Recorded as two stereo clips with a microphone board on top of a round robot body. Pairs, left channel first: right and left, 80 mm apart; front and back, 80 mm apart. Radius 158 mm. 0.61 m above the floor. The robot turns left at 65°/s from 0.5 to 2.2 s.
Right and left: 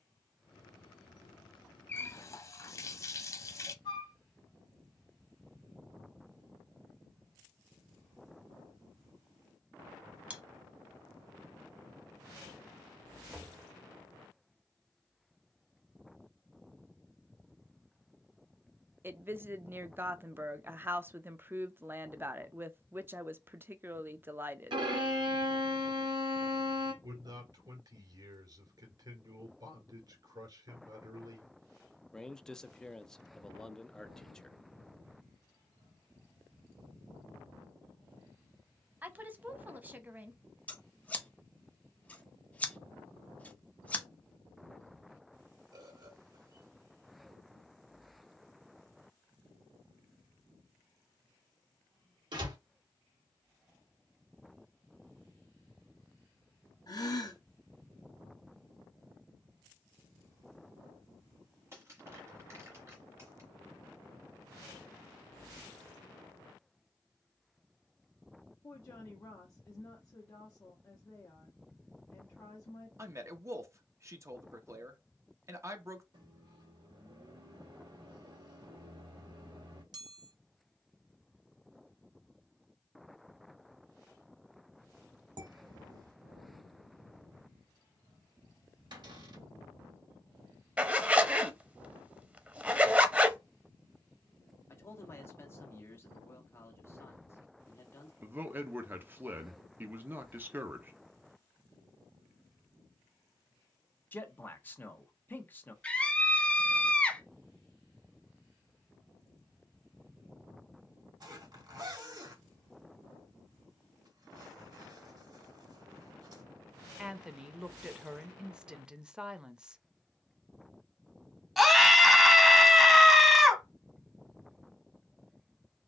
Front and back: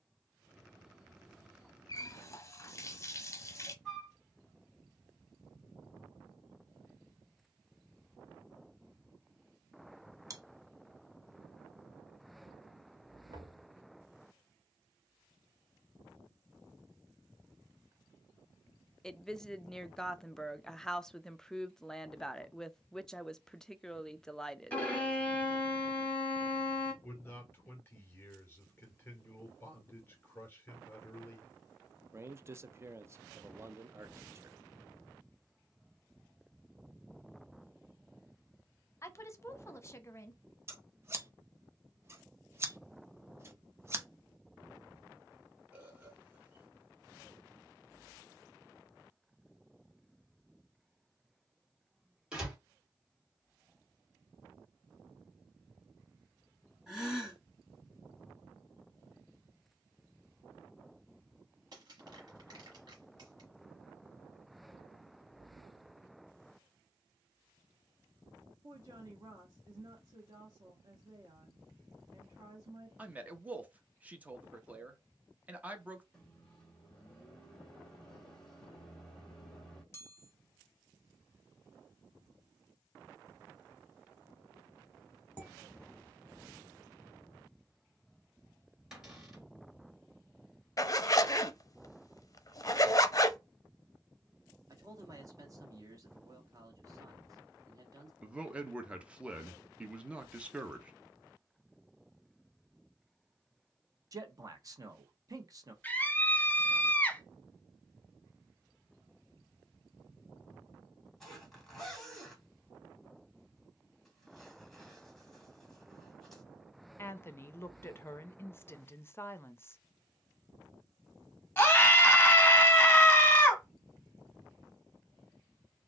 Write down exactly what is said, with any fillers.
It visited near Gothenburg a house with improved land about it, with which I was particularly delighted. Would not twenty years of continual bondage crush him utterly? Strange disappearance of a London art teacher. I put a spoonful of sugar in. Poor Johnny Ross is not so docile as they are, and tries much. I met a wolf, she told the bricklayer, and I broke... I told him I had spent some years at the Royal College of Science, and had done... Though Edward had fled, he was not discouraged. Jet black snow, pink snow... Anthony looked at her an instant in silence.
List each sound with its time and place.
1.9 s a running tap: 30° right, 0.7 m; by 3.8 s 50° right, 0.7 m
3.9 s a flute: 90° right, 1.1 m
10.3 s chewing: 160° left, 1.1 m
13.3 s knocking: 160° left, 1.5 m
19.0 s a woman speaking: 75° left, 0.6 m
24.7 s a violin: 70° left, 0.7 m
27.0 s a man speaking: 65° left, 2 m
32.1 s a man speaking: 165° right, 0.6 m
39.0 s a woman speaking: 35° left, 1.0 m
40.7 s scissors: 150° right, 1.1 m
45.7 s a bird: 110° left, 2.5 m
52.3 s a door slam: 100° left, 2.0 m
56.9 s a gasp: 95° right, 1.7 m
61.7 s crushing: 145° left, 1.2 m
68.6 s a woman speaking: 140° right, 1.2 m
73.0 s a man speaking: 120° left, 1.1 m
76.1 s a microwave: 85° left, 1.7 m
79.9 s a chime: 55° left, 0.8 m
85.4 s dishes clattering: 70° left, 1.9 m
88.9 s a cupboard door: 95° left, 2 m
90.8 s a zipper: 25° left, 0.7 m
94.7 s a man speaking: 145° right, 1.5 m
98.2 s a man speaking: 120° left, 0.9 m
104.1 s a man speaking: 150° right, 1.2 m
105.8 s a scream: 35° right, 1.3 m
111.2 s a zipper: 85° left, 2.5 m
117.0 s a woman speaking: 20° left, 0.7 m
121.6 s a scream: 5° left, 1.1 m